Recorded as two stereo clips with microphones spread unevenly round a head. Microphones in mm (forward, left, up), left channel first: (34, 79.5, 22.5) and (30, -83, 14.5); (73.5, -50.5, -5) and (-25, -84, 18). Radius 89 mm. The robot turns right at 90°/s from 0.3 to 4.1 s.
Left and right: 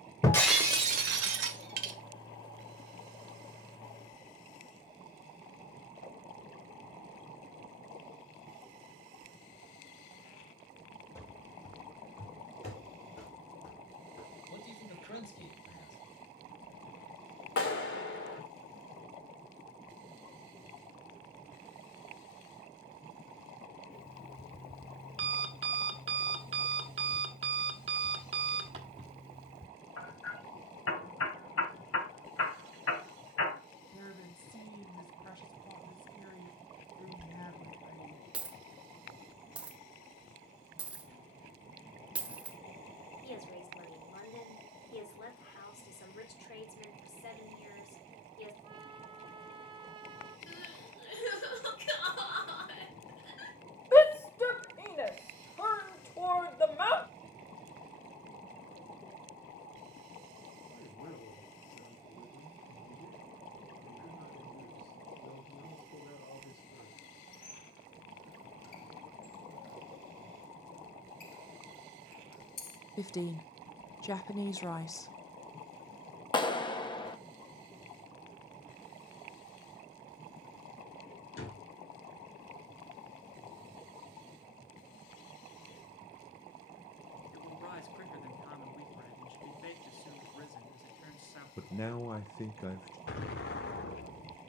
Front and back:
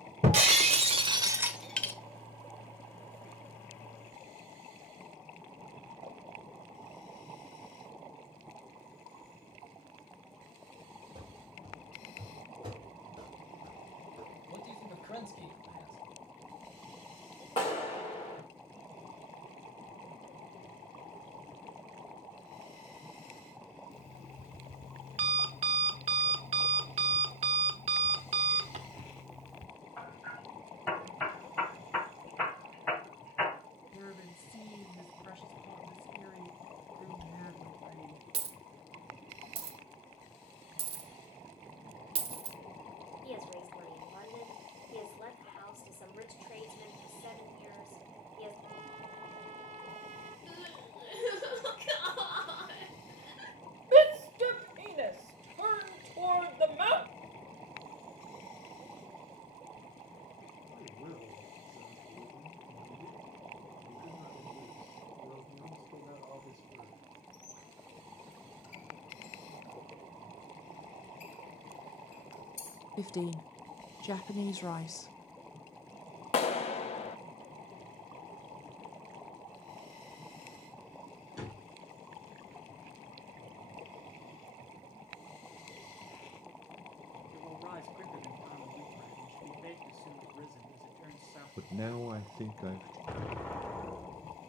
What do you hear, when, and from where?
0.2 s breaking glass: 160° left, 1.3 m; by 1.9 s 50° right, 1.3 m
6.0 s a pop: 130° left, 6 m
11.2 s running footsteps: 160° left, 1.6 m; by 14.3 s 135° left, 3.5 m
14.5 s a man speaking: 70° left, 4 m
17.6 s a clap: 80° left, 2.5 m
23.9 s an alarm clock: 150° right, 1.1 m
30.0 s hammering: 105° left, 3 m
33.9 s a woman speaking: 25° left, 2.0 m
37.2 s a dropped coin: 175° right, 0.8 m
43.2 s a woman speaking: 65° left, 3 m
48.6 s a trumpet: 150° right, 0.7 m
50.5 s crying: 110° left, 4.5 m
53.9 s a shout: 165° left, 0.5 m
60.7 s a man speaking: 110° left, 2.5 m
67.3 s a squeak: 65° left, 2.5 m
73.0 s a woman speaking: 25° left, 0.7 m
76.3 s a clap: 25° left, 0.8 m
81.3 s a door slam: 105° left, 2.5 m
87.3 s a man speaking: 100° left, 1.4 m
91.6 s a man speaking: 150° left, 0.6 m
93.1 s an explosion: 105° left, 0.8 m